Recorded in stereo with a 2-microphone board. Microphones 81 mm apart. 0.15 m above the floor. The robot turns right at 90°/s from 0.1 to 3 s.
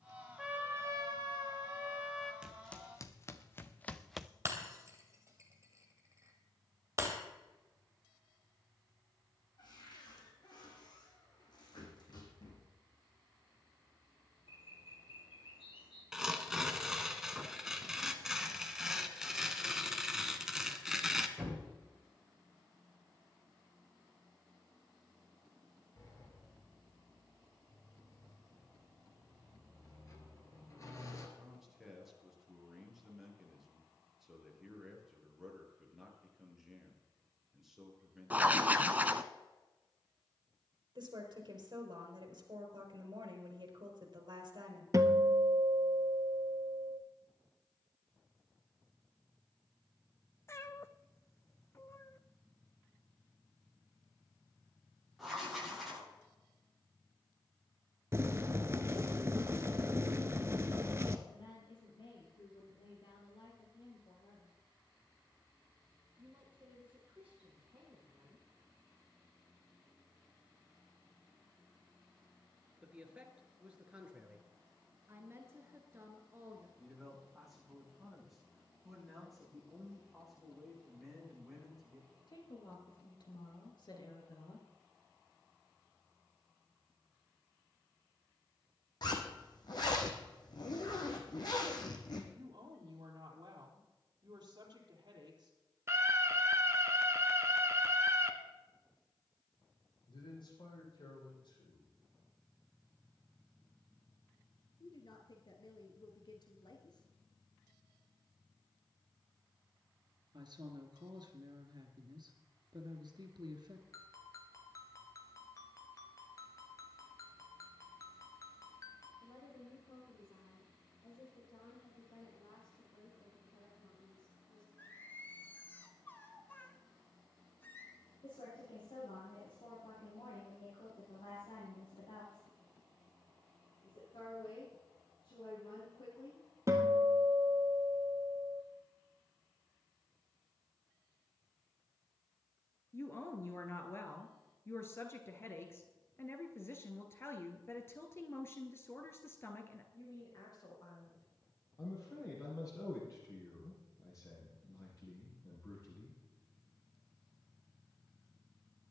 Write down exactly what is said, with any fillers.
Task was to arrange the mechanism so that hereafter the rudder could not become jammed, and so prevent. This work took him so long that it was four o'clock in the morning when he had quilted the last diamond. Man isn't made who wouldn't lay down a life of him for her. You might say it's a Christian kind of love. But the effect was the contrary. I meant to have done all of it. You developed classical economists who announced that the only possible way for men and women to get... Take a walk with me tomorrow, said Arabella. You own you are not well. You are subject to headaches. Did it inspire Carolyn too? You do not think that Millie will begin to like us? I saw no cause for their unhappiness, but I was deeply affected. The letter the new poet designed, as if the dawn had begun at last to break over Carrick Mountains, was... This work took him so long that it was four o'clock in the morning when he had quilted the last diamond into the belt. Is it far away? Shall I run quickly? You own you are not well. You are subject to headaches, and every physician will tell you that a tilting motion disorders the stomach and... You mean Axel Island. I'm afraid I must owe it to you, I said, lightly and brutally.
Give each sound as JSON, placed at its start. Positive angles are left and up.
{"t": 0.4, "sound": "a trumpet", "azimuth_deg": -170, "distance_m": 1.5}
{"t": 2.4, "sound": "footsteps", "side_deg": -10, "distance_m": 2.0}
{"t": 4.5, "sound": "breaking glass", "side_deg": -35, "distance_m": 2.0}
{"t": 9.6, "sound": "a cupboard door", "side_deg": 60, "distance_m": 3.5}
{"t": 14.5, "sound": "a bird", "side_deg": 80, "distance_m": 2.5}
{"t": 16.1, "sound": "tearing paper", "side_deg": -5, "distance_m": 1.2}
{"t": 21.4, "sound": "a thud", "side_deg": -10, "distance_m": 8.5}
{"t": 26.0, "sound": "a sliding door", "side_deg": 40, "distance_m": 2.5}
{"t": 31.4, "sound": "a man speaking", "side_deg": -5, "distance_m": 3.5}
{"t": 38.3, "sound": "writing", "side_deg": -20, "distance_m": 0.6}
{"t": 41.0, "sound": "a woman speaking", "side_deg": -60, "distance_m": 4.0}
{"t": 44.9, "sound": "a guitar", "side_deg": -40, "distance_m": 0.8}
{"t": 50.5, "sound": "a cat meowing", "side_deg": 30, "distance_m": 0.7}
{"t": 55.2, "sound": "writing", "side_deg": 0, "distance_m": 7.0}
{"t": 58.1, "sound": "boiling", "side_deg": -30, "distance_m": 0.9}
{"t": 61.3, "sound": "a woman speaking", "side_deg": 70, "distance_m": 4.5}
{"t": 66.2, "sound": "a woman speaking", "side_deg": -20, "distance_m": 7.0}
{"t": 72.8, "sound": "a man speaking", "side_deg": -15, "distance_m": 2.5}
{"t": 75.1, "sound": "a woman speaking", "side_deg": -30, "distance_m": 2.0}
{"t": 76.8, "sound": "a man speaking", "side_deg": 0, "distance_m": 8.5}
{"t": 82.3, "sound": "a woman speaking", "side_deg": 60, "distance_m": 3.0}
{"t": 89.0, "sound": "a zipper", "side_deg": 55, "distance_m": 2.5}
{"t": 92.3, "sound": "a woman speaking", "side_deg": -55, "distance_m": 4.0}
{"t": 95.9, "sound": "a scream", "side_deg": -30, "distance_m": 1.4}
{"t": 100.1, "sound": "a man speaking", "side_deg": 65, "distance_m": 6.5}
{"t": 104.8, "sound": "a woman speaking", "side_deg": 60, "distance_m": 2.0}
{"t": 110.3, "sound": "a woman speaking", "side_deg": -55, "distance_m": 2.0}
{"t": 113.9, "sound": "a ringtone", "side_deg": 40, "distance_m": 1.8}
{"t": 119.2, "sound": "a woman speaking", "side_deg": 65, "distance_m": 6.0}
{"t": 124.8, "sound": "singing", "side_deg": 25, "distance_m": 1.5}
{"t": 128.2, "sound": "a woman speaking", "side_deg": 80, "distance_m": 7.0}
{"t": 133.8, "sound": "a woman speaking", "side_deg": 80, "distance_m": 8.5}
{"t": 136.7, "sound": "a guitar", "side_deg": -35, "distance_m": 2.0}
{"t": 142.9, "sound": "a woman speaking", "side_deg": 30, "distance_m": 2.0}
{"t": 149.9, "sound": "a woman speaking", "side_deg": 50, "distance_m": 6.5}
{"t": 151.8, "sound": "a man speaking", "side_deg": 40, "distance_m": 5.0}